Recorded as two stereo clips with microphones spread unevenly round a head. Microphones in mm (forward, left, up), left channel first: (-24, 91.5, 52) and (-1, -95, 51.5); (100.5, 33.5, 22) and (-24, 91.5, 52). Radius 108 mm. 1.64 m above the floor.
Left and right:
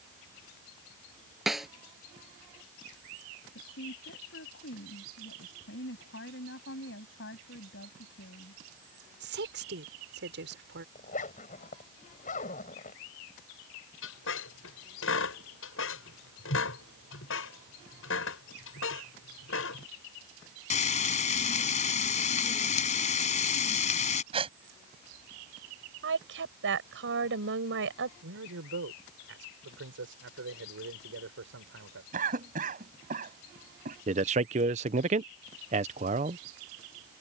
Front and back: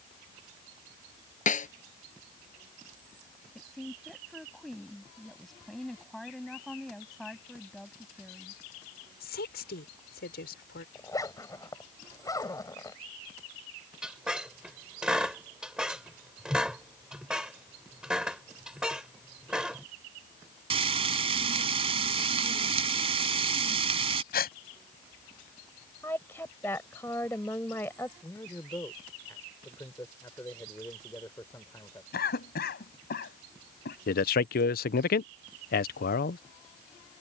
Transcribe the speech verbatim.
It seemed fit for a queen, yet was plain and quiet enough on the outside for a dove to carry. Sixty, said Joseph Pork. I kept that card among my other... Where's your boat? Asked the princess after they had ridden together for some time without... Did that strike you as significant? Asked Quarrel.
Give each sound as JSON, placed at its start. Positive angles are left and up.
{"t": 1.5, "sound": "a snare drum", "azimuth_deg": 5}
{"t": 3.5, "sound": "a woman speaking", "azimuth_deg": 65}
{"t": 9.2, "sound": "a woman speaking", "azimuth_deg": -50}
{"t": 10.9, "sound": "a zipper", "azimuth_deg": 45}
{"t": 14.0, "sound": "a squeak", "azimuth_deg": 75}
{"t": 20.7, "sound": "frying", "azimuth_deg": 145}
{"t": 24.3, "sound": "a gasp", "azimuth_deg": -20}
{"t": 26.0, "sound": "a woman speaking", "azimuth_deg": -110}
{"t": 28.2, "sound": "a man speaking", "azimuth_deg": -105}
{"t": 32.1, "sound": "a cough", "azimuth_deg": -30}
{"t": 34.1, "sound": "a man speaking", "azimuth_deg": -35}